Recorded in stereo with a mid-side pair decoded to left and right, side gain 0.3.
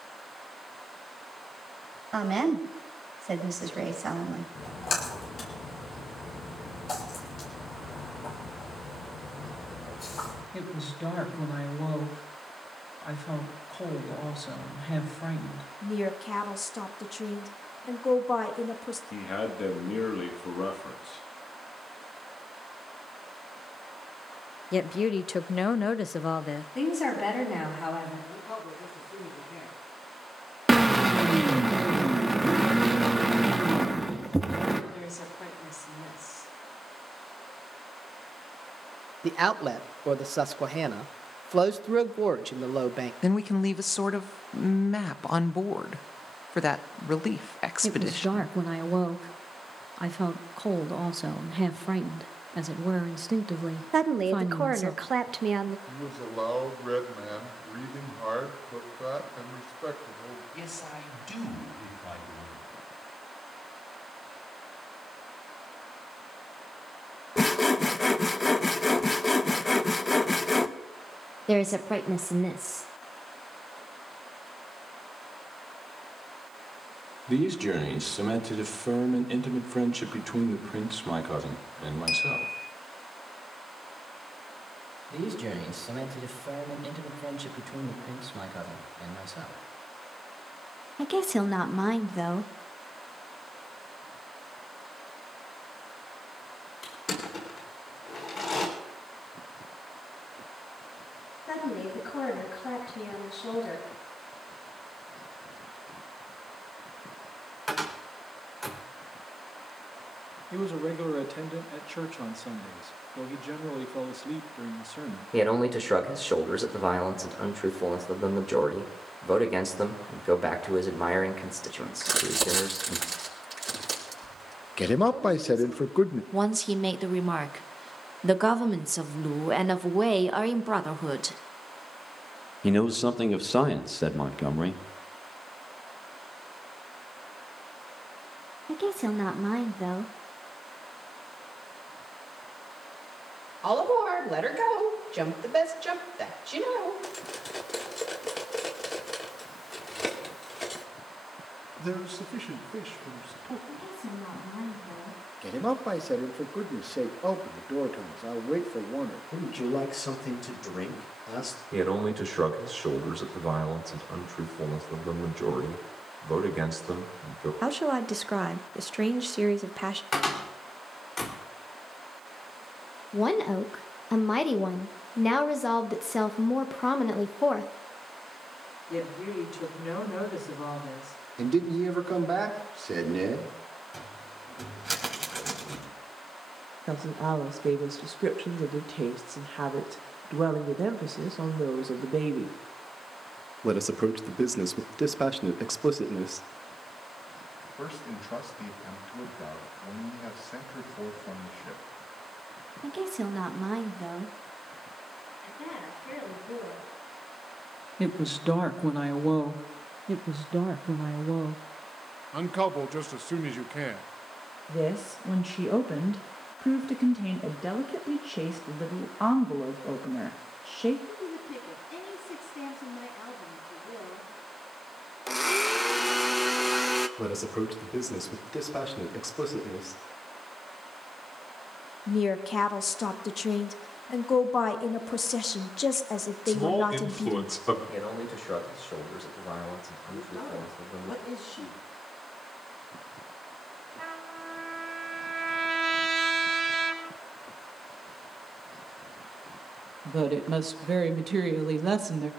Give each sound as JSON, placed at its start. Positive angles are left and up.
{"t": 2.1, "sound": "a woman speaking", "azimuth_deg": -55, "distance_m": 6.0}
{"t": 4.5, "sound": "a splash", "azimuth_deg": 65, "distance_m": 6.0}
{"t": 10.5, "sound": "a woman speaking", "azimuth_deg": 30, "distance_m": 5.5}
{"t": 15.8, "sound": "a woman speaking", "azimuth_deg": 50, "distance_m": 1.6}
{"t": 19.1, "sound": "a man speaking", "azimuth_deg": 70, "distance_m": 1.6}
{"t": 24.7, "sound": "a woman speaking", "azimuth_deg": 60, "distance_m": 0.5}
{"t": 26.8, "sound": "a woman speaking", "azimuth_deg": 50, "distance_m": 7.5}
{"t": 28.3, "sound": "a man speaking", "azimuth_deg": 65, "distance_m": 9.0}
{"t": 30.7, "sound": "a drill", "azimuth_deg": -10, "distance_m": 1.7}
{"t": 34.9, "sound": "a woman speaking", "azimuth_deg": 50, "distance_m": 7.0}
{"t": 39.2, "sound": "a man speaking", "azimuth_deg": -50, "distance_m": 0.7}
{"t": 43.2, "sound": "a woman speaking", "azimuth_deg": 45, "distance_m": 0.6}
{"t": 47.8, "sound": "a woman speaking", "azimuth_deg": -20, "distance_m": 1.0}
{"t": 53.9, "sound": "a woman speaking", "azimuth_deg": -60, "distance_m": 0.8}
{"t": 55.9, "sound": "a man speaking", "azimuth_deg": -10, "distance_m": 3.0}
{"t": 60.5, "sound": "a man speaking", "azimuth_deg": 35, "distance_m": 6.0}
{"t": 67.4, "sound": "sawing", "azimuth_deg": 35, "distance_m": 0.8}
{"t": 71.5, "sound": "a woman speaking", "azimuth_deg": -5, "distance_m": 0.8}
{"t": 77.3, "sound": "a man speaking", "azimuth_deg": -15, "distance_m": 3.0}
{"t": 82.1, "sound": "a clink", "azimuth_deg": 35, "distance_m": 1.1}
{"t": 85.1, "sound": "a man speaking", "azimuth_deg": -35, "distance_m": 4.5}
{"t": 91.0, "sound": "a woman speaking", "azimuth_deg": 5, "distance_m": 1.2}
{"t": 96.8, "sound": "crushing", "azimuth_deg": 60, "distance_m": 9.5}
{"t": 101.5, "sound": "a woman speaking", "azimuth_deg": 65, "distance_m": 8.5}
{"t": 107.7, "sound": "a cupboard door", "azimuth_deg": 5, "distance_m": 4.0}
{"t": 110.5, "sound": "a man speaking", "azimuth_deg": -10, "distance_m": 1.7}
{"t": 115.3, "sound": "a man speaking", "azimuth_deg": 5, "distance_m": 2.0}
{"t": 122.0, "sound": "crumpling", "azimuth_deg": -35, "distance_m": 6.0}
{"t": 124.8, "sound": "a man speaking", "azimuth_deg": 35, "distance_m": 0.6}
{"t": 126.3, "sound": "a woman speaking", "azimuth_deg": -20, "distance_m": 0.9}
{"t": 132.6, "sound": "a man speaking", "azimuth_deg": 15, "distance_m": 1.1}
{"t": 138.7, "sound": "a woman speaking", "azimuth_deg": -10, "distance_m": 0.7}
{"t": 143.6, "sound": "a woman speaking", "azimuth_deg": -35, "distance_m": 4.5}
{"t": 147.0, "sound": "cutlery clinking", "azimuth_deg": 25, "distance_m": 1.9}
{"t": 151.8, "sound": "a man speaking", "azimuth_deg": -35, "distance_m": 5.5}
{"t": 153.7, "sound": "a woman speaking", "azimuth_deg": 50, "distance_m": 8.0}
{"t": 155.4, "sound": "a man speaking", "azimuth_deg": 0, "distance_m": 1.6}
{"t": 159.3, "sound": "a man speaking", "azimuth_deg": 55, "distance_m": 4.5}
{"t": 161.7, "sound": "a man speaking", "azimuth_deg": -35, "distance_m": 4.0}
{"t": 167.6, "sound": "a woman speaking", "azimuth_deg": -20, "distance_m": 0.9}
{"t": 170.1, "sound": "a cupboard door", "azimuth_deg": 50, "distance_m": 3.5}
{"t": 173.1, "sound": "a woman speaking", "azimuth_deg": 40, "distance_m": 0.9}
{"t": 178.9, "sound": "a woman speaking", "azimuth_deg": 65, "distance_m": 9.5}
{"t": 181.4, "sound": "a man speaking", "azimuth_deg": -55, "distance_m": 3.0}
{"t": 183.9, "sound": "a cupboard door", "azimuth_deg": -20, "distance_m": 4.5}
{"t": 186.9, "sound": "a woman speaking", "azimuth_deg": -50, "distance_m": 1.1}
{"t": 193.6, "sound": "a man speaking", "azimuth_deg": -25, "distance_m": 1.0}
{"t": 197.8, "sound": "a man speaking", "azimuth_deg": 40, "distance_m": 5.5}
{"t": 202.8, "sound": "a woman speaking", "azimuth_deg": -30, "distance_m": 1.2}
{"t": 205.4, "sound": "a woman speaking", "azimuth_deg": 60, "distance_m": 10.0}
{"t": 208.0, "sound": "a woman speaking", "azimuth_deg": -5, "distance_m": 1.6}
{"t": 210.1, "sound": "a woman speaking", "azimuth_deg": -30, "distance_m": 0.7}
{"t": 212.3, "sound": "a man speaking", "azimuth_deg": -30, "distance_m": 0.8}
{"t": 214.7, "sound": "a woman speaking", "azimuth_deg": 10, "distance_m": 1.2}
{"t": 221.1, "sound": "a woman speaking", "azimuth_deg": 65, "distance_m": 9.5}
{"t": 225.3, "sound": "a blender", "azimuth_deg": 15, "distance_m": 0.9}
{"t": 227.2, "sound": "a man speaking", "azimuth_deg": 15, "distance_m": 3.5}
{"t": 232.1, "sound": "a woman speaking", "azimuth_deg": 65, "distance_m": 1.3}
{"t": 236.5, "sound": "a man speaking", "azimuth_deg": 20, "distance_m": 3.0}
{"t": 237.9, "sound": "a man speaking", "azimuth_deg": 45, "distance_m": 4.5}
{"t": 240.1, "sound": "a man speaking", "azimuth_deg": 65, "distance_m": 9.0}
{"t": 244.0, "sound": "a trumpet", "azimuth_deg": -45, "distance_m": 5.0}
{"t": 250.1, "sound": "a woman speaking", "azimuth_deg": -55, "distance_m": 1.3}